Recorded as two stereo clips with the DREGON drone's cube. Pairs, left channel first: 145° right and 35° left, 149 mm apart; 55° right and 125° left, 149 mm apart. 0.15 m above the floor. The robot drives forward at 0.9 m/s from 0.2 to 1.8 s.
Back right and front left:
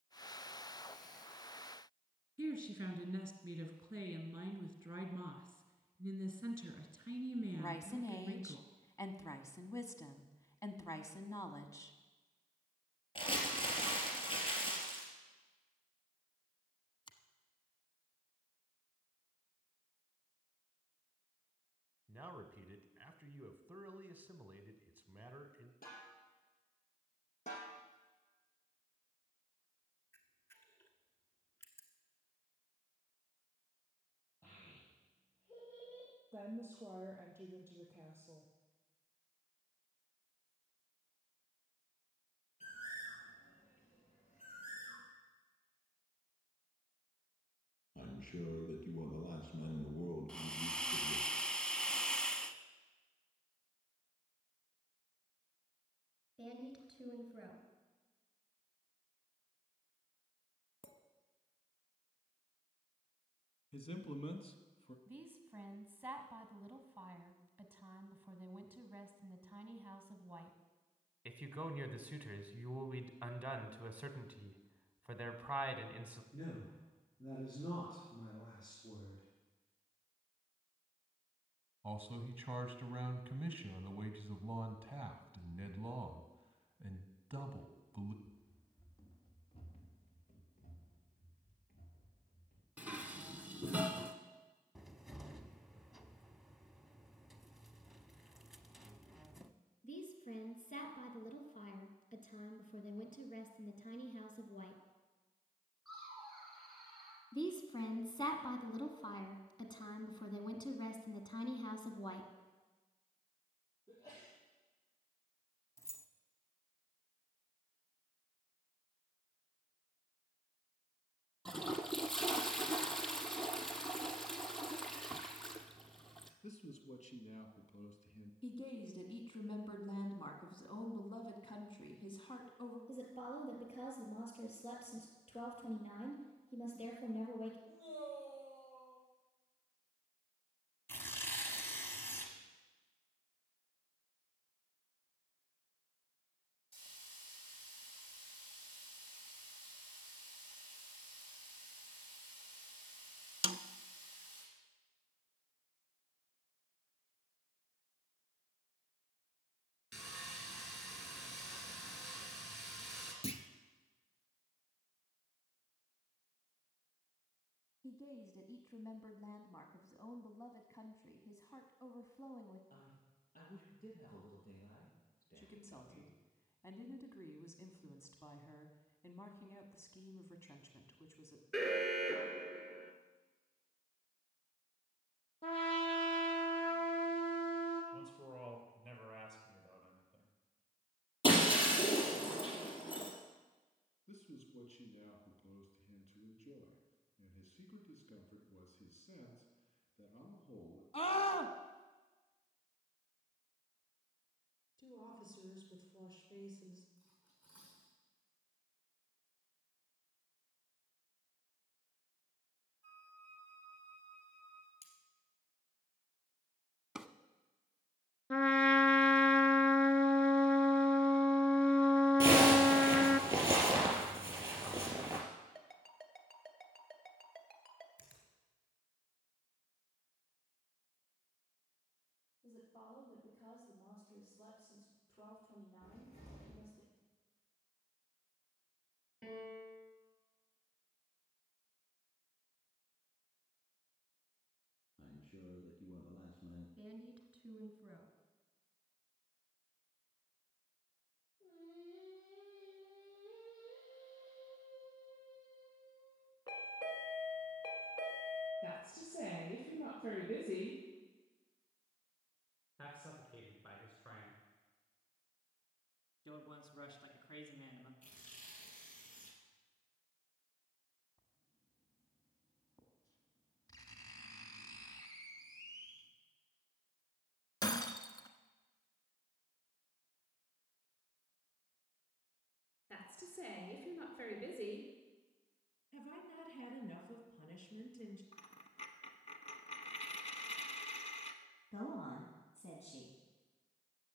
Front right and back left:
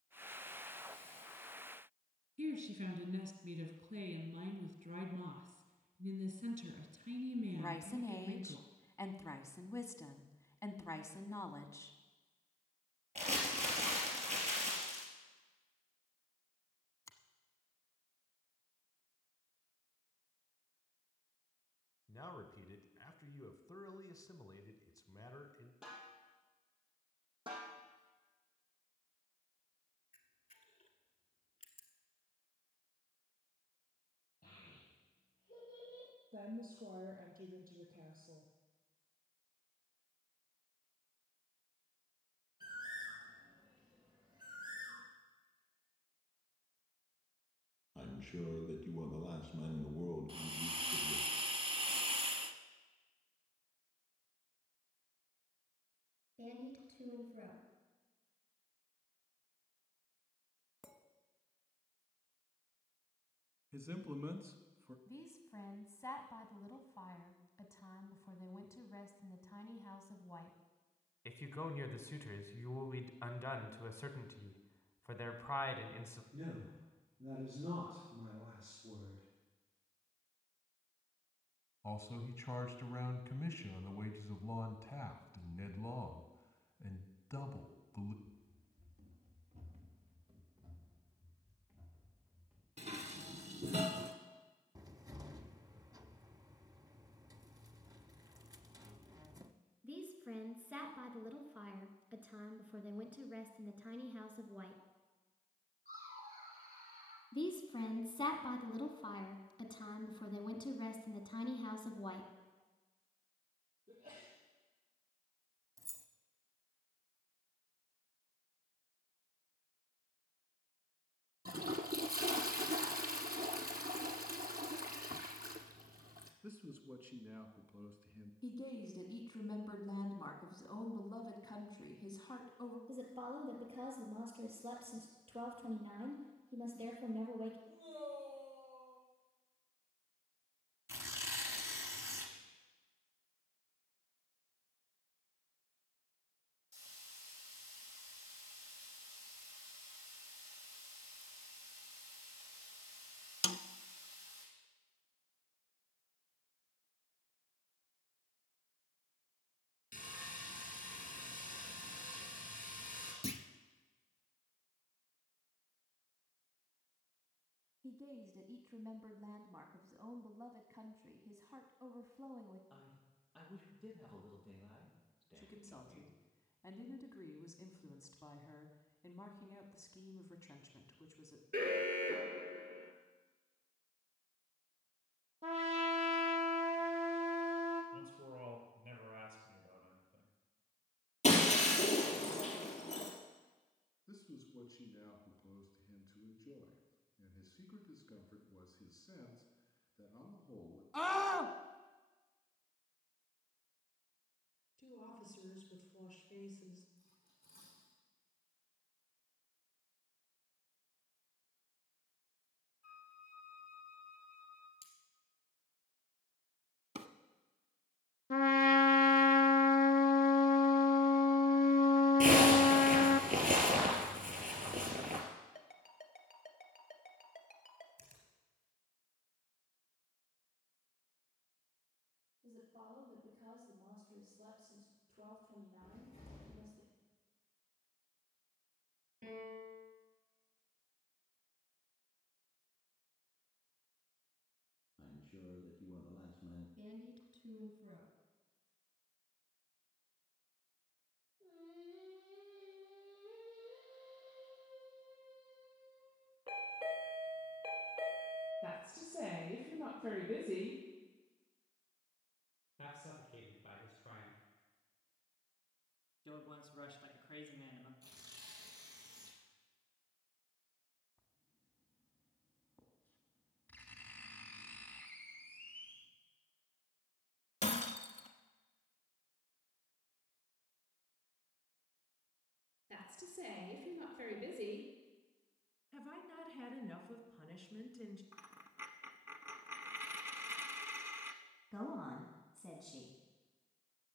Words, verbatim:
Here she found a nest made of clay and lined with dried moss, and in the center a tiny man. Thrice in age, and thrice in wisdom, and thrice in knowledge. Now repeat it after you have thoroughly assimilated its matter in... Then the squire entered into the castle. I'm sure that you are the last man in the world who reached it. Bandied to and fro. His implements for... These friends sat by the little fire a time before they went to rest in the tiny house of white. If you go near the suitors, you will be undone to a certainty, for their pride and insolence... No, that is not my last word. Also, he charged a round commission on the wages of Lon Taft and Ned Long, and double the... Li- These friends sat by the little fire a time before they went to rest in the tiny house of white. These friends sat by the little fire a time before they went to rest in the tiny house of white. This was what she now proposed to him. He gazed at each remembered landmark of his own beloved country, his heart over... Does it follow that because the monster has slept since twelve twenty-nine, he must therefore never wake... No! He gazed at each remembered landmark of his own beloved country, his heart overflowing with... I, I wish we did have a little daylight. She consulted, and in a degree was influenced by her in marking out the scheme of retrenchment, which was a... Once for all, never ask me about anything. This was what she now proposed to him to enjoy. And his secret discomfort was his sense that on the whole... Ah! Two officers with flushed faces. Does it follow that because the monster has slept since twelve twenty-nine, he must be... I'm sure that you are the last man. Bandied to and fro. That's to say, if you're not very busy. Half suffocated by his triumph. Joe at once rushed like a crazy man among... That's to say, if you're not very busy. Have I not had enough of punishment and... Go on, said she.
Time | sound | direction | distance
2.4 | a woman speaking | 105° left | 2.5 m
7.6 | a woman speaking | 105° right | 1.2 m
13.2 | crumpling | 165° left | 3 m
17.1 | a finger snap | 115° right | 1.0 m
22.1 | a man speaking | 30° right | 1.1 m
25.8 | a snare drum | 150° right | 5 m
27.5 | a snare drum | straight behind | 4.5 m
30.1 | a camera shutter | 75° right | 1.5 m
34.4 | a child speaking | 75° right | 6.5 m
36.3 | a woman speaking | 110° left | 5.5 m
42.6 | a bird | 175° right | 3.5 m
48.0 | a man speaking | 145° right | 3.5 m
50.3 | a hiss | 135° left | 0.8 m
56.4 | a woman speaking | 120° left | 3.5 m
60.8 | a clink | 150° right | 1.1 m
63.7 | a man speaking | 170° right | 1.4 m
65.1 | a woman speaking | 20° right | 1.6 m
71.2 | a man speaking | 25° right | 1.2 m
76.3 | a man speaking | 155° left | 3.5 m
81.8 | a man speaking | 25° right | 1.4 m
88.2 | running footsteps | 125° left | 2 m
92.8 | dishes clattering | 110° left | 1.2 m
94.8 | a cupboard door | 120° left | 0.9 m
99.8 | a woman speaking | 160° right | 2 m
105.8 | laughter | 130° left | 6.5 m
107.3 | a woman speaking | 100° right | 1.7 m
113.9 | a sneeze | 145° left | 6 m
115.8 | keys jangling | 165° left | 0.7 m
121.5 | a toilet flushing | 125° left | 1.2 m
126.4 | a man speaking | 165° right | 1.8 m
128.4 | a woman speaking | 110° right | 2 m
132.9 | a woman speaking | 170° left | 4 m
137.7 | a man speaking | 170° left | 8 m
140.9 | tearing paper | 165° left | 1.6 m
146.7 | frying | 165° left | 8.5 m
153.4 | a snare drum | 10° right | 0.6 m
159.9 | sawing | 55° right | 3 m
163.2 | a clunk | 100° right | 0.9 m
167.8 | a woman speaking | 170° left | 1.1 m
172.7 | a man speaking | 150° right | 4.5 m
175.3 | a woman speaking | 100° right | 1.5 m
181.5 | an alarm | 125° left | 2 m
185.4 | a trumpet | 165° left | 2.5 m
187.9 | a man speaking | 130° left | 4 m
191.2 | breaking glass | 90° right | 3 m
194.1 | a man speaking | 120° right | 3 m
200.9 | a scream | 145° right | 1.3 m
204.8 | a woman speaking | 80° right | 3.5 m
207.0 | cutlery clinking | 65° right | 7 m
212.8 | a flute | 140° left | 1.4 m
214.8 | cutlery clinking | 105° right | 2 m
216.9 | a drawer | 120° left | 0.8 m
218.3 | a trumpet | 65° right | 0.7 m
222.2 | a zipper | 105° left | 3 m
225.6 | a ringtone | 60° right | 1.8 m
228.0 | a finger snap | 115° left | 3 m
232.4 | a woman speaking | 150° left | 6.5 m
235.8 | a cupboard door | 105° right | 8.5 m
239.2 | a piano | 120° left | 4 m
245.0 | a man speaking | 105° right | 2.0 m
246.8 | a woman speaking | 115° left | 3 m
251.4 | singing | 170° right | 6.5 m
256.5 | a chime | 165° left | 1.9 m
258.6 | a woman speaking | 160° right | 4 m
262.8 | a man speaking | 70° right | 2.5 m
266.2 | a man speaking | 100° right | 2.5 m
268.0 | tearing paper | 170° right | 2.5 m
271.2 | writing | 120° right | 1.6 m
277.6 | breaking glass | 85° right | 1.0 m
282.9 | a woman speaking | 140° left | 4 m
285.9 | a woman speaking | 145° right | 3 m
288.3 | a dropped coin | 165° right | 1.0 m
291.7 | a woman speaking | 145° right | 2 m